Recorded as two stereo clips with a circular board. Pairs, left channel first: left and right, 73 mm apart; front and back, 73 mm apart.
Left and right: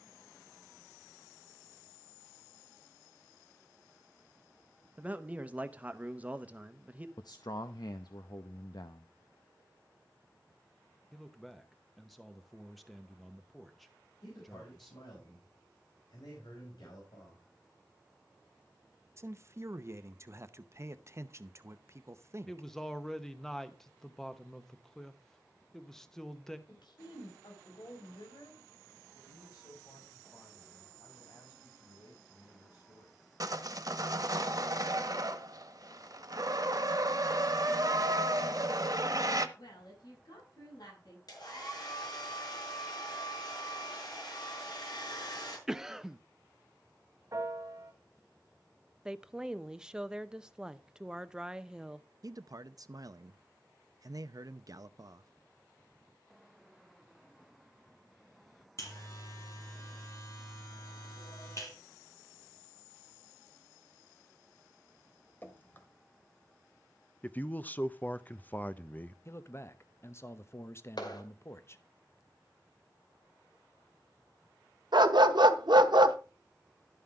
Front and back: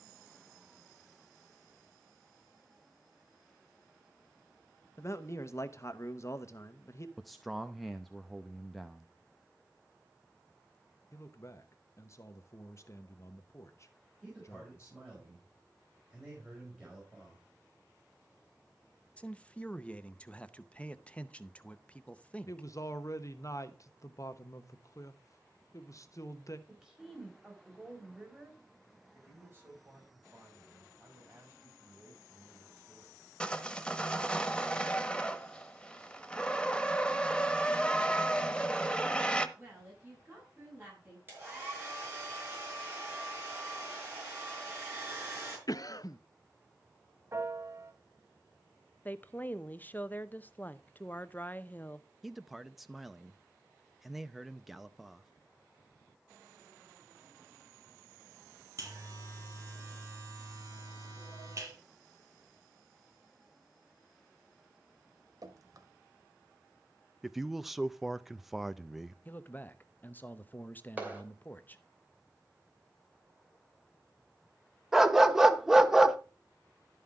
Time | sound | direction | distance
5.0 | a man speaking | 25° right | 0.9 m
7.2 | a man speaking | 90° left | 0.6 m
11.1 | a man speaking | straight ahead | 0.9 m
14.2 | a man speaking | 105° left | 4.5 m
19.2 | a man speaking | 65° right | 0.7 m
22.5 | a man speaking | 5° left | 0.9 m
26.7 | a woman speaking | 100° left | 3.5 m
29.1 | a man speaking | 120° left | 5 m
33.4 | sawing | 75° right | 0.9 m
39.6 | a woman speaking | 120° left | 7 m
41.3 | a hair dryer | 120° left | 5.5 m
45.7 | a cough | 10° right | 0.5 m
47.3 | a piano | 130° right | 1.7 m
49.0 | a woman speaking | 25° right | 0.5 m
52.2 | a man speaking | 90° right | 0.5 m
58.8 | a buzzer | 140° left | 4.5 m
65.4 | dripping | 155° left | 1.3 m
67.2 | a man speaking | 95° left | 0.5 m
69.2 | a man speaking | 55° left | 0.8 m
71.0 | a clap | 115° left | 2.5 m
74.9 | a dog barking | 95° right | 0.9 m